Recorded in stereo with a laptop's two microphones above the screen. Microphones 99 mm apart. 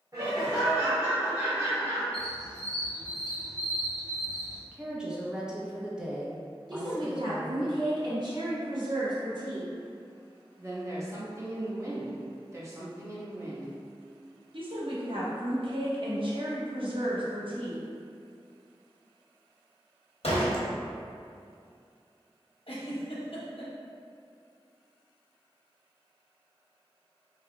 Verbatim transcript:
Carriages are rented for the day. He said we could have fruit cake and cherry preserves for tea. Then there's something in wind. There's something in wind. You said we could have fruit cake and cherry preserves for tea.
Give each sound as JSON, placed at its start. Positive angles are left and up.
{"t": 0.1, "sound": "laughter", "side_deg": -35, "distance_m": 0.9}
{"t": 2.1, "sound": "a squeak", "side_deg": -40, "distance_m": 1.0}
{"t": 4.7, "sound": "a woman speaking", "side_deg": -10, "distance_m": 0.9}
{"t": 6.7, "sound": "a woman speaking", "side_deg": -45, "distance_m": 1.1}
{"t": 10.6, "sound": "a woman speaking", "side_deg": -30, "distance_m": 0.7}
{"t": 14.5, "sound": "a woman speaking", "side_deg": -60, "distance_m": 0.8}
{"t": 20.2, "sound": "a door slam", "side_deg": 80, "distance_m": 0.9}
{"t": 22.7, "sound": "a giggle", "side_deg": 70, "distance_m": 0.8}